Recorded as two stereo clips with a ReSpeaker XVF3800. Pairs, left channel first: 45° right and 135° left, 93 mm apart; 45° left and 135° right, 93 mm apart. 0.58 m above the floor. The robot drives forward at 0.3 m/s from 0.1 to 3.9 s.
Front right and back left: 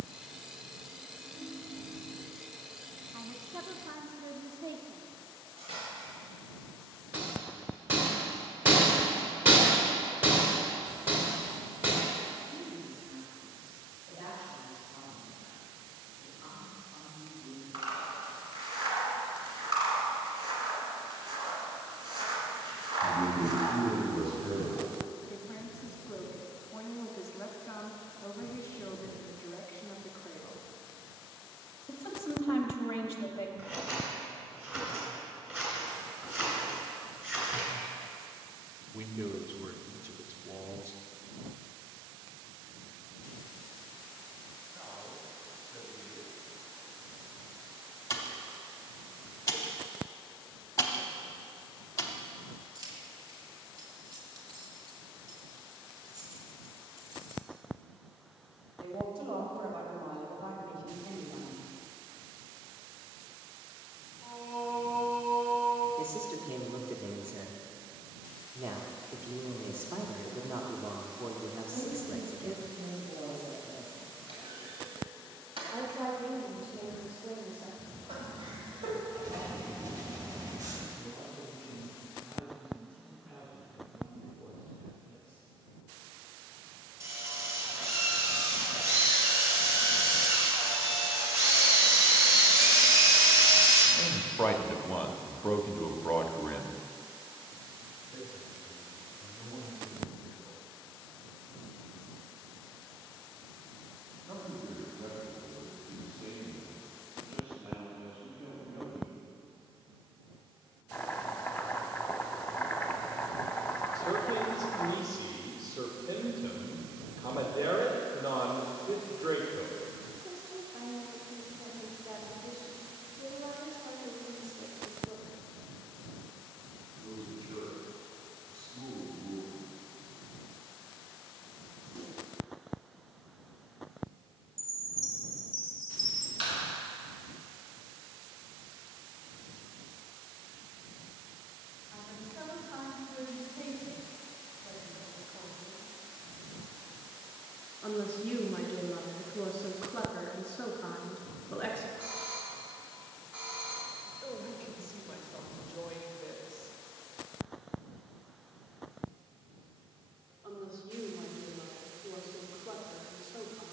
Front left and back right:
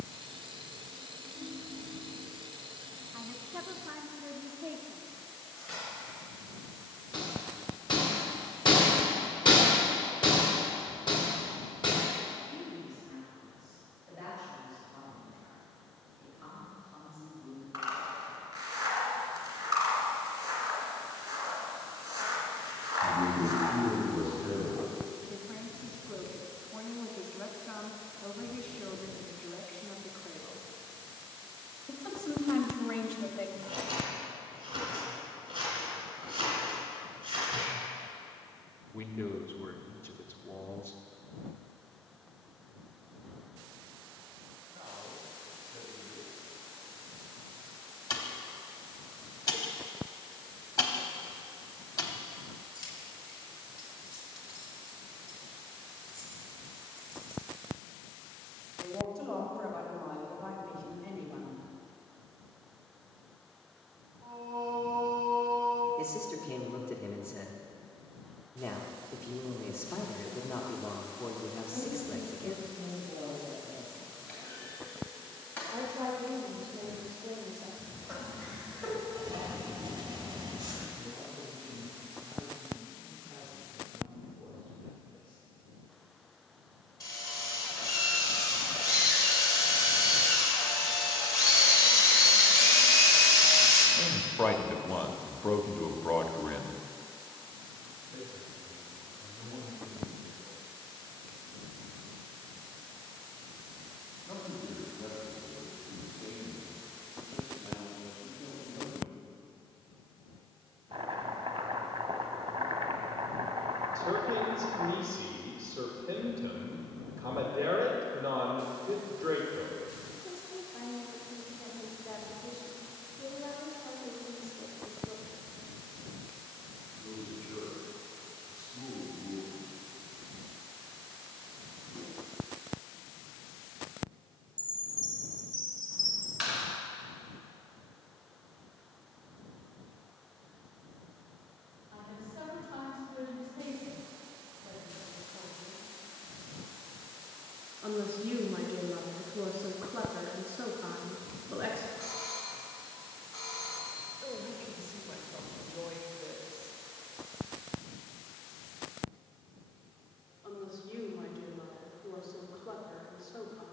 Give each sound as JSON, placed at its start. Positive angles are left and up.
{"t": 1.3, "sound": "a ringtone", "azimuth_deg": 65, "distance_m": 1.4}
{"t": 3.1, "sound": "a woman speaking", "azimuth_deg": 155, "distance_m": 0.7}
{"t": 5.2, "sound": "cutlery clinking", "azimuth_deg": 130, "distance_m": 3.5}
{"t": 7.1, "sound": "a rattle", "azimuth_deg": 70, "distance_m": 2.5}
{"t": 12.4, "sound": "a woman speaking", "azimuth_deg": 140, "distance_m": 3.5}
{"t": 17.7, "sound": "a zipper", "azimuth_deg": 170, "distance_m": 1.9}
{"t": 23.0, "sound": "a man speaking", "azimuth_deg": 160, "distance_m": 3.5}
{"t": 25.3, "sound": "a woman speaking", "azimuth_deg": -20, "distance_m": 1.0}
{"t": 31.9, "sound": "a woman speaking", "azimuth_deg": 5, "distance_m": 0.8}
{"t": 33.6, "sound": "scissors", "azimuth_deg": -155, "distance_m": 3.0}
{"t": 38.9, "sound": "a man speaking", "azimuth_deg": 95, "distance_m": 0.8}
{"t": 44.7, "sound": "a man speaking", "azimuth_deg": -170, "distance_m": 2.5}
{"t": 48.1, "sound": "a pop", "azimuth_deg": 0, "distance_m": 0.8}
{"t": 52.8, "sound": "keys jangling", "azimuth_deg": 85, "distance_m": 1.7}
{"t": 58.8, "sound": "a woman speaking", "azimuth_deg": 130, "distance_m": 2.0}
{"t": 64.2, "sound": "singing", "azimuth_deg": -160, "distance_m": 1.5}
{"t": 66.0, "sound": "a man speaking", "azimuth_deg": 90, "distance_m": 1.2}
{"t": 71.7, "sound": "a woman speaking", "azimuth_deg": 150, "distance_m": 2.5}
{"t": 74.3, "sound": "a clunk", "azimuth_deg": 115, "distance_m": 2.5}
{"t": 75.7, "sound": "a woman speaking", "azimuth_deg": -165, "distance_m": 0.9}
{"t": 77.8, "sound": "laughter", "azimuth_deg": 130, "distance_m": 3.5}
{"t": 79.1, "sound": "writing", "azimuth_deg": -175, "distance_m": 1.9}
{"t": 81.0, "sound": "a man speaking", "azimuth_deg": -160, "distance_m": 2.5}
{"t": 87.0, "sound": "a drill", "azimuth_deg": 80, "distance_m": 2.0}
{"t": 94.0, "sound": "a man speaking", "azimuth_deg": 5, "distance_m": 0.6}
{"t": 98.1, "sound": "a man speaking", "azimuth_deg": 170, "distance_m": 2.5}
{"t": 104.3, "sound": "a man speaking", "azimuth_deg": 90, "distance_m": 2.5}
{"t": 110.9, "sound": "chopping", "azimuth_deg": -120, "distance_m": 0.6}
{"t": 114.0, "sound": "a man speaking", "azimuth_deg": 175, "distance_m": 1.6}
{"t": 120.1, "sound": "a woman speaking", "azimuth_deg": 95, "distance_m": 1.8}
{"t": 127.0, "sound": "a man speaking", "azimuth_deg": 95, "distance_m": 4.0}
{"t": 131.9, "sound": "a snare drum", "azimuth_deg": 80, "distance_m": 3.5}
{"t": 134.6, "sound": "a chime", "azimuth_deg": -140, "distance_m": 1.5}
{"t": 136.4, "sound": "a clap", "azimuth_deg": 140, "distance_m": 2.0}
{"t": 141.9, "sound": "a woman speaking", "azimuth_deg": -170, "distance_m": 3.0}
{"t": 147.8, "sound": "a woman speaking", "azimuth_deg": -110, "distance_m": 1.2}
{"t": 152.0, "sound": "a doorbell", "azimuth_deg": 65, "distance_m": 1.4}
{"t": 154.2, "sound": "a woman speaking", "azimuth_deg": 60, "distance_m": 1.2}
{"t": 160.4, "sound": "a woman speaking", "azimuth_deg": 80, "distance_m": 1.7}